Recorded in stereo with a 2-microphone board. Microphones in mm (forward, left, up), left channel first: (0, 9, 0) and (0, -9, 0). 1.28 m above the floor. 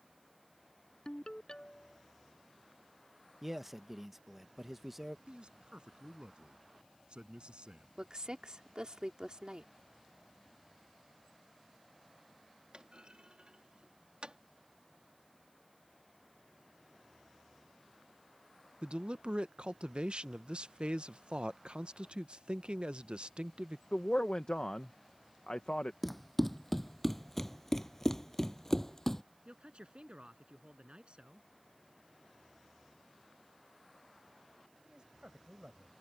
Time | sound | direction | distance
1.1 | a ringtone | 55° left (ahead or behind) | ?
3.4 | a man speaking | 15° right (ahead or behind) | ?
5.3 | a man speaking | 65° right (ahead or behind) | ?
8.0 | a woman speaking | 50° right (ahead or behind) | ?
12.7 | a clunk | 65° right (ahead or behind) | ?
18.8 | a man speaking | 75° right (ahead or behind) | ?
23.9 | a man speaking | 55° left (ahead or behind) | ?
26.0 | running footsteps | 10° left (ahead or behind) | ?
29.4 | a man speaking | 80° right | ?
34.9 | a man speaking | 55° right (ahead or behind) | ?